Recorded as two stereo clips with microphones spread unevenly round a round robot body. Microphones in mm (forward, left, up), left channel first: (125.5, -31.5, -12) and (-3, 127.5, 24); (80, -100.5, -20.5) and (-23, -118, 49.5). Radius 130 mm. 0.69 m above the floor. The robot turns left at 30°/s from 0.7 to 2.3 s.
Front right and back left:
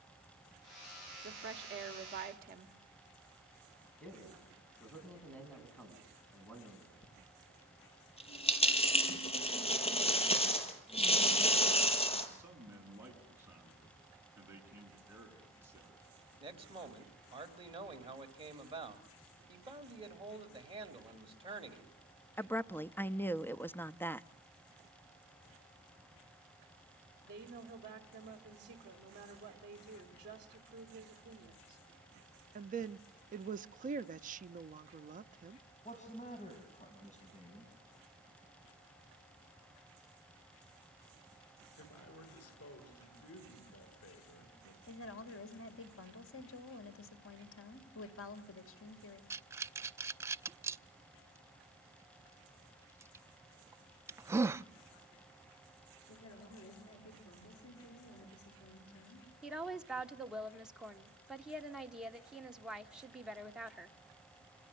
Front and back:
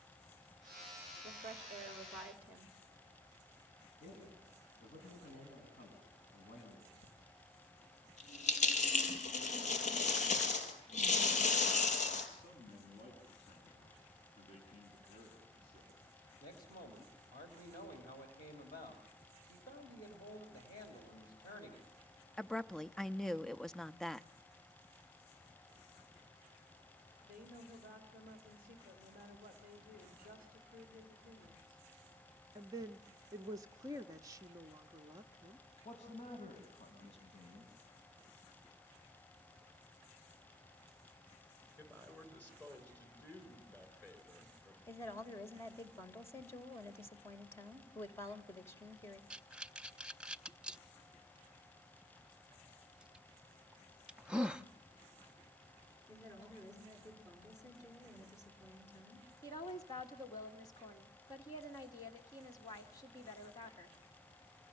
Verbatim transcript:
The fresh air revived him. Yes, I was looking at the name of the company, and one number. Some men liked the sound, and they came prepared, he said. Next moment, hardly knowing how it came about, he found he had hold of the handle and was turning it. Abruptly, I knew it was not that. They'd know he'll back them up in secret no matter what they do, just to prove his opinions. And then it was clear that she no longer loved him. What's the matter, uh, Mister Bowman? If I were disposed to do you that favor... Is that all there is in that big bundle, said Joel in a disappointed tone, who had followed with extreme fury. Is that all there is in that big bundle, said Joel in a disappointed tone? He'd always bowed to the will of Miss Corny, but he had an idea that he and his wife should be better without her.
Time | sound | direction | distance
1.2 | a woman speaking | 115° left | 1.6 m
4.0 | a man speaking | 30° left | 7.5 m
7.0 | a dropped coin | 10° left | 4 m
12.4 | a man speaking | 50° left | 8 m
16.4 | a man speaking | 65° left | 3.5 m
22.4 | a woman speaking | 10° left | 0.6 m
27.2 | a woman speaking | 90° left | 2 m
32.5 | a woman speaking | 90° left | 0.7 m
35.9 | a man speaking | 5° left | 4 m
41.8 | a man speaking | 65° right | 8 m
44.9 | a woman speaking | 50° right | 2.5 m
49.3 | breathing | 45° left | 0.5 m
56.1 | a woman speaking | 50° right | 9 m
59.4 | a woman speaking | 35° left | 1.7 m